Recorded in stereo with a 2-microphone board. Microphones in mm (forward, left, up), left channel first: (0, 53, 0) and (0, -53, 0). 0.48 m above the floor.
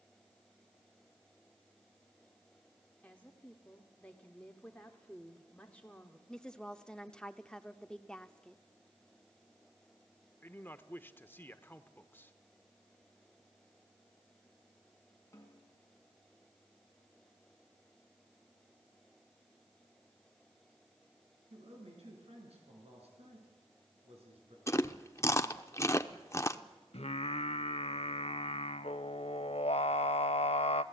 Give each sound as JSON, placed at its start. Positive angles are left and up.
{"t": 3.0, "sound": "a woman speaking", "side_deg": 15, "distance_m": 1.3}
{"t": 6.3, "sound": "a woman speaking", "side_deg": 5, "distance_m": 0.8}
{"t": 10.4, "sound": "a man speaking", "side_deg": 20, "distance_m": 1.0}
{"t": 15.3, "sound": "a snare drum", "side_deg": 25, "distance_m": 5.0}
{"t": 21.5, "sound": "a man speaking", "side_deg": -75, "distance_m": 7.0}
{"t": 24.7, "sound": "chewing", "side_deg": 25, "distance_m": 0.7}
{"t": 26.9, "sound": "singing", "side_deg": 75, "distance_m": 0.6}